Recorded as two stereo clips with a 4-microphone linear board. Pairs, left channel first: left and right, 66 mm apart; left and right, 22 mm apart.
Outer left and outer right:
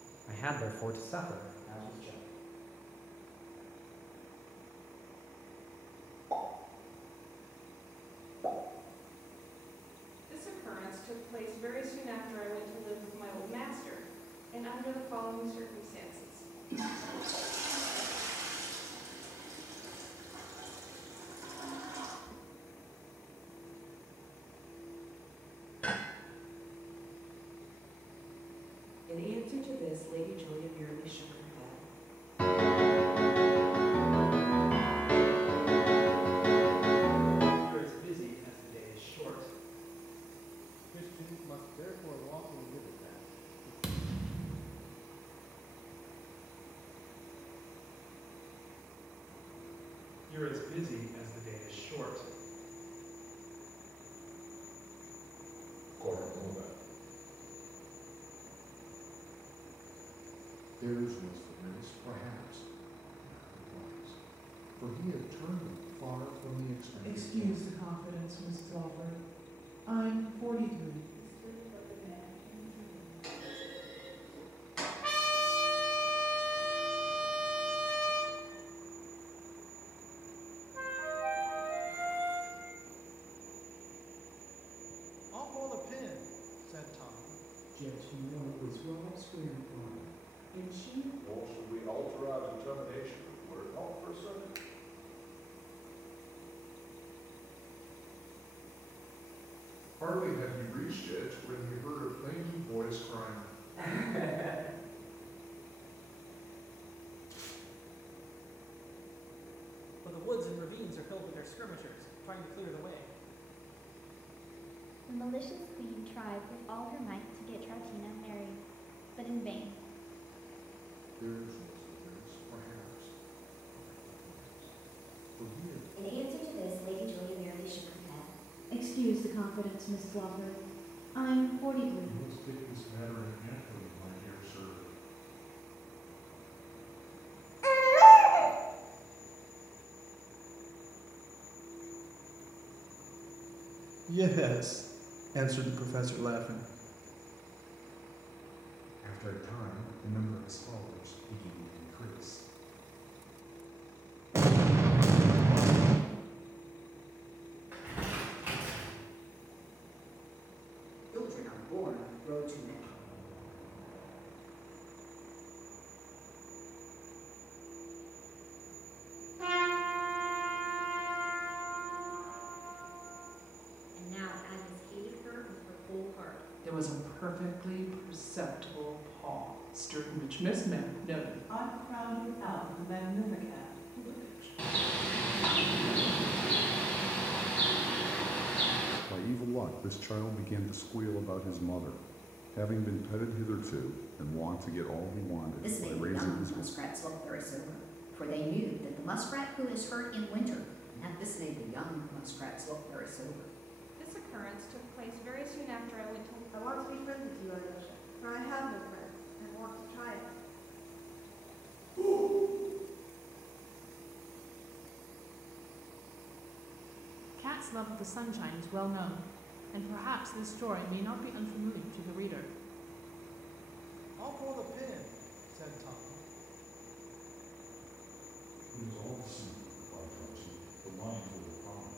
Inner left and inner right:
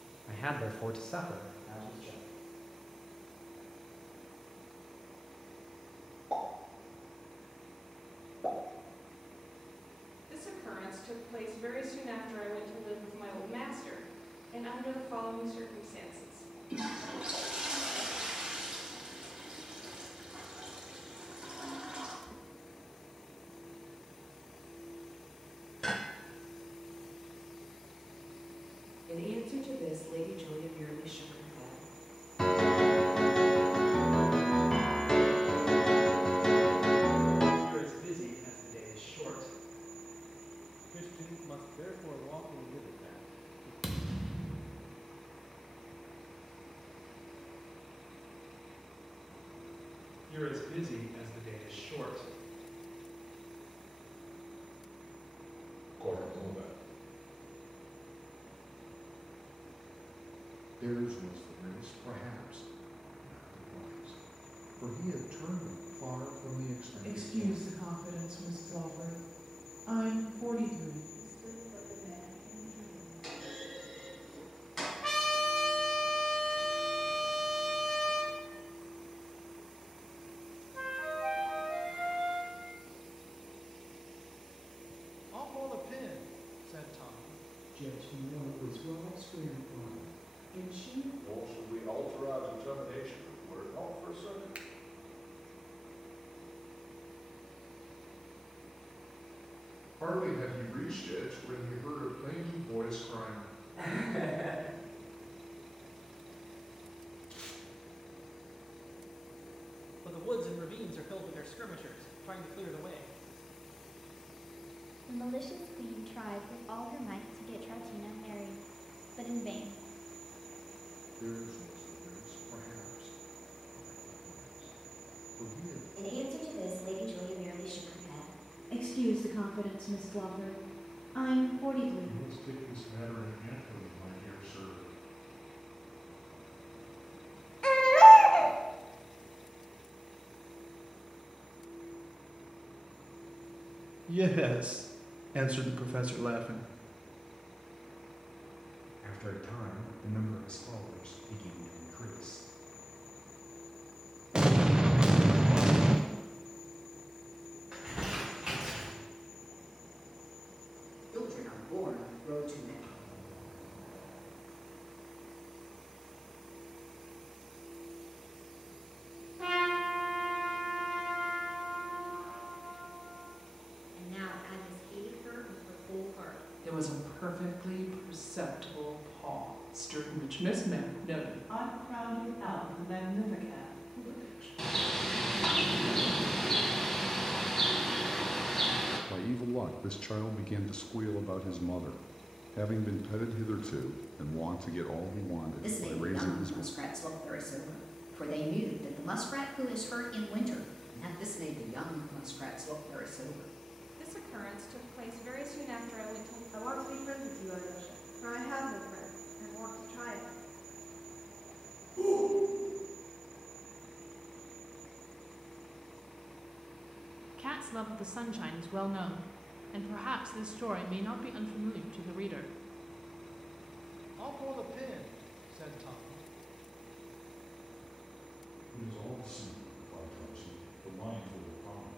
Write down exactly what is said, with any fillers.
I had therefore to suffer as with Job. This occurrence took place very soon after I went to live with my old master, and under the following circumstances. In answer to this, Lady Julia merely shook her head. It's busy as the day is short. Christian must therefore lawfully live at that. You're as busy as the day is short. Theirs was the race, perhaps, not the wise, for he had turned far from the expected. Excuse the confidence, Miss Crawford. I'm forty-three. I'll hold a pin, said Tom. Yes, you know it was well stand on. And she? Or should we alter our determination were it not for a second? Hardly had he reached it when he heard a plaintive voice crying, But the woods and ravines are filled with their skirmishers, trying to clear the way. The malicious queen tried with all her might to get Troutina married, but in vain. Theirs was the race, perhaps, for he had... In answer to this, Lady Julia merely shook her head. Excuse the confidence, Miss Crawford. I'm forty-three. You must take this matter in hand for me, my dear sir. Yes, answered the professor, laughing. After a time, the number of his followers began to increase. Children are born and grow to men. And now Agnes hated her with her whole heart. There was a perfectly perceptible pause, during which Miss Mary noted, I crowded out the Magnificat. By evil luck, this child began to squeal about his mother, having been petted hitherto and wont to get all he wanted this by raising his voice. Muskrats looked very sober, for they knew that the muskrat who is hurt in winter, and this made the young muskrats look very sober. This occurrence took place very soon after I went to... I want to be friends with you, Alyosha, for I have no friends, and want to try it. Cats love the sunshine is well known, and perhaps this story may not be unfamiliar to the reader. I'll pull the pin, said Tom. It was all the same, replied Darcy. The lines were the problem.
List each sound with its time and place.
0.3 s a man speaking: 15° left (ahead or behind), 1.0 m; by 2.2 s 10° left (ahead or behind), 2 m
6.3 s a pop: 50° right (ahead or behind), 2 m
10.3 s a woman speaking: 10° right (ahead or behind), 3 m
16.7 s a toilet flushing: 55° right (ahead or behind), 1.3 m
22.3 s knocking: 20° left (ahead or behind), 0.7 m
29.1 s a woman speaking: 20° right (ahead or behind), 1.9 m
32.4 s a piano: 20° left (ahead or behind), 0.8 m
37.6 s a man speaking: 45° left (ahead or behind), 1.9 m
40.8 s a man speaking: 65° left (ahead or behind), 0.6 m
43.8 s a thud: 10° right (ahead or behind), 0.7 m
50.3 s a man speaking: 10° right (ahead or behind), 2 m
56.0 s a man speaking: 60° right (ahead or behind), 1.6 m
60.8 s a man speaking: 85° right, 1.1 m
67.0 s a woman speaking: 55° right (ahead or behind), 1.6 m
71.1 s a woman speaking: 50° right (ahead or behind), 2.5 m
73.2 s a clunk: 10° left (ahead or behind), 3.5 m
75.0 s a trumpet: 20° left (ahead or behind), 1.0 m
80.7 s a flute: 30° right (ahead or behind), 1.2 m
85.3 s a man speaking: 15° left (ahead or behind), 0.9 m
87.8 s a woman speaking: 80° right, 2.5 m
91.2 s a man speaking: 15° left (ahead or behind), 3.5 m
94.5 s a finger snap: 75° right (ahead or behind), 0.6 m
100.0 s a man speaking: 20° left (ahead or behind), 2 m
103.8 s laughter: 5° right (ahead or behind), 3.5 m
107.3 s tape being pulled: 55° left (ahead or behind), 1.2 m
110.0 s a man speaking: 50° left (ahead or behind), 0.8 m
115.1 s a woman speaking: 15° left (ahead or behind), 0.8 m
121.2 s a man speaking: 70° right (ahead or behind), 0.9 m
126.0 s a woman speaking: 30° left (ahead or behind), 3.5 m
128.7 s a woman speaking: 85° left, 1.2 m
132.1 s a man speaking: 75° left (ahead or behind), 2.0 m
137.6 s a baby crying: 45° left (ahead or behind), 0.7 m
144.1 s a man speaking: 75° right (ahead or behind), 0.7 m
149.0 s a man speaking: 55° left (ahead or behind), 1.3 m
154.3 s an explosion: 45° right (ahead or behind), 0.5 m
157.7 s crumpling: 30° right (ahead or behind), 3 m
161.1 s a man speaking: 35° left (ahead or behind), 3 m
162.8 s a squeak: 15° right (ahead or behind), 3 m
169.4 s a trumpet: 20° right (ahead or behind), 1.4 m
174.0 s a woman speaking: 25° left (ahead or behind), 1.6 m
176.6 s a woman speaking: 15° right (ahead or behind), 1.4 m
181.5 s a woman speaking: 50° left (ahead or behind), 3 m
184.6 s a bird: 25° left (ahead or behind), 1.3 m
189.1 s a man speaking: 40° left (ahead or behind), 0.5 m
195.6 s a woman speaking: 30° left (ahead or behind), 1.4 m
201.2 s a woman speaking: 25° right (ahead or behind), 1.7 m
204.0 s a woman speaking: 15° right (ahead or behind), 0.9 m
206.5 s a woman speaking: 55° left (ahead or behind), 1.5 m
211.9 s a shout: 55° left (ahead or behind), 2.5 m
217.4 s a woman speaking: 55° right (ahead or behind), 0.6 m
224.2 s a man speaking: 55° right (ahead or behind), 0.8 m
228.7 s a man speaking: 75° left (ahead or behind), 1.8 m